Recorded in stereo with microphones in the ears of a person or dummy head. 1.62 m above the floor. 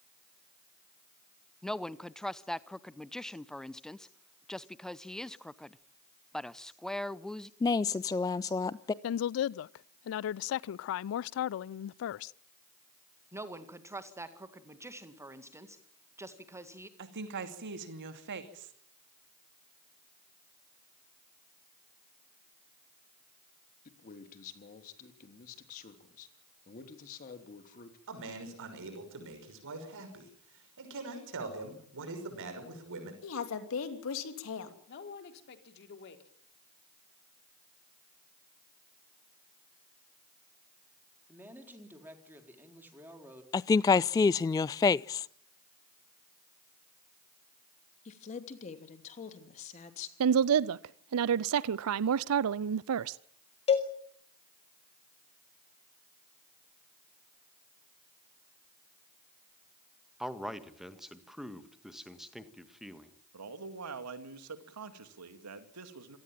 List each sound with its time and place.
1.6 s a woman speaking: 10° left (ahead or behind), 0.6 m
7.6 s a woman speaking: 15° left (ahead or behind), 0.8 m
9.0 s a woman speaking: 65° left (ahead or behind), 0.5 m
13.3 s a woman speaking: 5° right (ahead or behind), 2.0 m
17.0 s a woman speaking: 45° right (ahead or behind), 2.5 m
23.9 s a man speaking: 40° left (ahead or behind), 3 m
28.1 s a man speaking: 55° right (ahead or behind), 6 m
33.2 s a woman speaking: 75° left (ahead or behind), 3 m
34.9 s a man speaking: 55° left (ahead or behind), 3.5 m
41.3 s a woman speaking: 15° right (ahead or behind), 4 m
43.5 s a woman speaking: 15° left (ahead or behind), 0.5 m
48.0 s a woman speaking: 35° left (ahead or behind), 2.5 m
50.2 s a woman speaking: 85° right, 0.5 m
53.7 s a cowbell: 35° left (ahead or behind), 1.9 m
60.2 s a man speaking: 5° left (ahead or behind), 1.7 m
63.3 s a man speaking: 80° right, 2.5 m